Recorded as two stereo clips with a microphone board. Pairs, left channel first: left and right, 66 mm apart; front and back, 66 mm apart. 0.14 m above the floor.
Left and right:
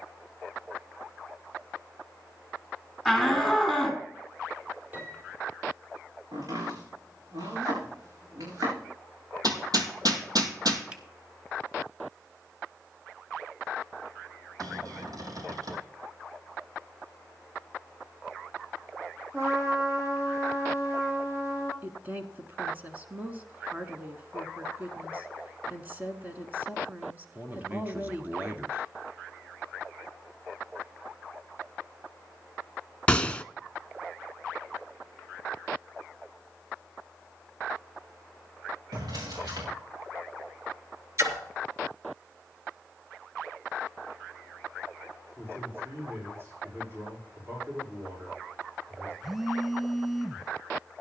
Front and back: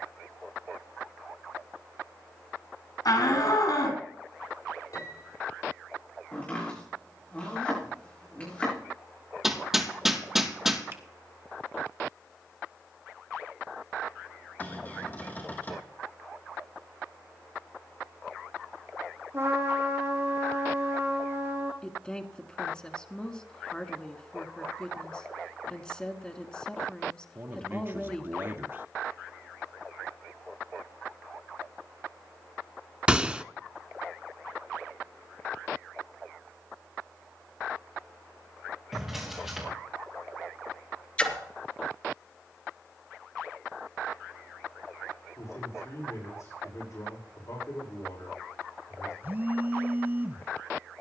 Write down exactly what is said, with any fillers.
It thanked the princess most heartily for her goodness, and said that its sufferings had already been. Within three minutes, it had drunk a bucket of water.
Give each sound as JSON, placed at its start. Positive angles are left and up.
{"t": 3.0, "sound": "a shout", "azimuth_deg": -5, "distance_m": 5.0}
{"t": 4.9, "sound": "a piano", "azimuth_deg": -30, "distance_m": 5.5}
{"t": 6.3, "sound": "chopping", "azimuth_deg": -70, "distance_m": 8.0}
{"t": 9.4, "sound": "hammering", "azimuth_deg": -95, "distance_m": 2.0}
{"t": 10.9, "sound": "a finger snap", "azimuth_deg": -155, "distance_m": 1.4}
{"t": 14.6, "sound": "a cupboard door", "azimuth_deg": -65, "distance_m": 2.5}
{"t": 19.3, "sound": "a trumpet", "azimuth_deg": -135, "distance_m": 5.5}
{"t": 21.8, "sound": "a woman speaking", "azimuth_deg": -65, "distance_m": 1.5}
{"t": 27.4, "sound": "a man speaking", "azimuth_deg": -145, "distance_m": 1.7}
{"t": 33.1, "sound": "a gunshot", "azimuth_deg": 130, "distance_m": 0.5}
{"t": 38.9, "sound": "a drawer", "azimuth_deg": -95, "distance_m": 4.5}
{"t": 41.2, "sound": "a splash", "azimuth_deg": -65, "distance_m": 2.5}
{"t": 45.4, "sound": "a man speaking", "azimuth_deg": -40, "distance_m": 8.0}
{"t": 49.2, "sound": "a phone buzzing", "azimuth_deg": -175, "distance_m": 0.6}